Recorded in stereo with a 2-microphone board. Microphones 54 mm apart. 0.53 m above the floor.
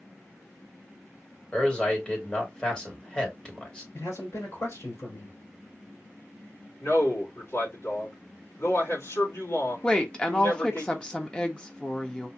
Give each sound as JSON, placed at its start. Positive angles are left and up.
{"t": 1.5, "sound": "a man speaking", "side_deg": 20, "distance_m": 1.9}
{"t": 3.9, "sound": "a man speaking", "side_deg": 60, "distance_m": 3.5}
{"t": 6.8, "sound": "a man speaking", "side_deg": 65, "distance_m": 3.0}
{"t": 9.8, "sound": "a woman speaking", "side_deg": 15, "distance_m": 0.9}